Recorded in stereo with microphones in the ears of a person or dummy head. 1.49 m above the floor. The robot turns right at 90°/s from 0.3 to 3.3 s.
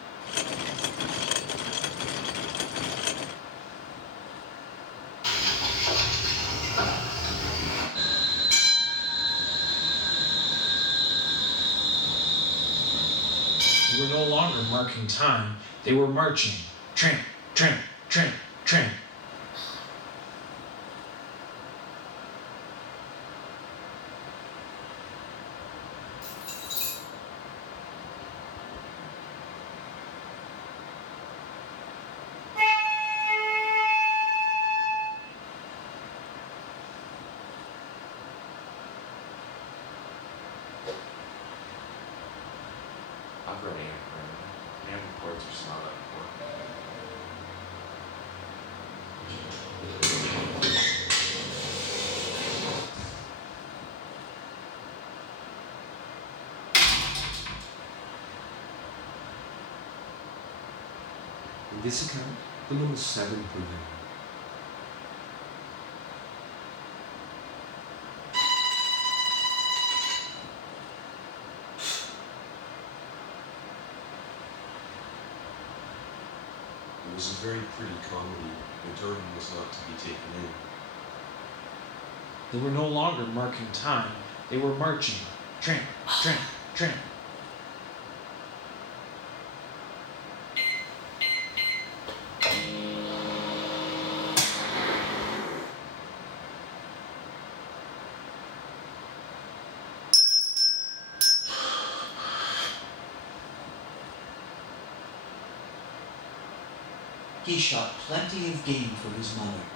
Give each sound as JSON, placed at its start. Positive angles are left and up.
{"t": 5.2, "sound": "a sliding door", "side_deg": 45, "distance_m": 1.9}
{"t": 8.0, "sound": "a bell", "side_deg": -5, "distance_m": 1.0}
{"t": 13.9, "sound": "a man speaking", "side_deg": 65, "distance_m": 1.8}
{"t": 19.5, "sound": "whispering", "side_deg": 30, "distance_m": 1.1}
{"t": 26.2, "sound": "keys jangling", "side_deg": 40, "distance_m": 1.3}
{"t": 32.5, "sound": "a flute", "side_deg": -25, "distance_m": 1.0}
{"t": 40.8, "sound": "a whoosh", "side_deg": 30, "distance_m": 1.5}
{"t": 43.4, "sound": "a man speaking", "side_deg": 25, "distance_m": 0.8}
{"t": 46.4, "sound": "a sliding door", "side_deg": -10, "distance_m": 0.9}
{"t": 52.9, "sound": "an explosion", "side_deg": 45, "distance_m": 1.2}
{"t": 56.7, "sound": "a door slam", "side_deg": 70, "distance_m": 1.6}
{"t": 61.7, "sound": "a man speaking", "side_deg": -70, "distance_m": 0.6}
{"t": 68.3, "sound": "a violin", "side_deg": -70, "distance_m": 0.7}
{"t": 71.8, "sound": "breathing", "side_deg": 40, "distance_m": 0.6}
{"t": 77.0, "sound": "a man speaking", "side_deg": 60, "distance_m": 1.8}
{"t": 82.5, "sound": "a man speaking", "side_deg": 20, "distance_m": 0.6}
{"t": 86.1, "sound": "whispering", "side_deg": 35, "distance_m": 1.3}
{"t": 90.6, "sound": "a microwave", "side_deg": 25, "distance_m": 0.6}
{"t": 94.4, "sound": "a gunshot", "side_deg": 30, "distance_m": 1.8}
{"t": 100.1, "sound": "a bell", "side_deg": -45, "distance_m": 0.8}
{"t": 101.4, "sound": "breathing", "side_deg": 50, "distance_m": 1.8}
{"t": 107.4, "sound": "a man speaking", "side_deg": 30, "distance_m": 0.9}